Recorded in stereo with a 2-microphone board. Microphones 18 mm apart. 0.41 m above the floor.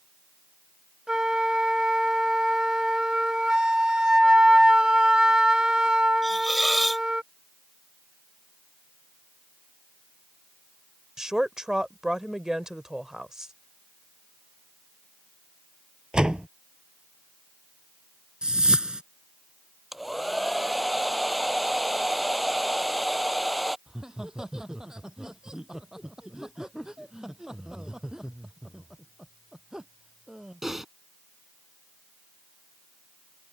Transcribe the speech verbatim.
A short trot brought him again to the toll house.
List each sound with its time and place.
1.1 s a flute: 55° right (ahead or behind)
6.2 s a hiss: 5° left (ahead or behind)
11.2 s a woman speaking: 35° right (ahead or behind)
16.1 s a door slam: 65° right (ahead or behind)
18.4 s a whoosh: 65° right (ahead or behind)
19.9 s a hair dryer: 10° right (ahead or behind)
23.9 s laughter: 45° right (ahead or behind)
30.6 s typing on a keyboard: 30° right (ahead or behind)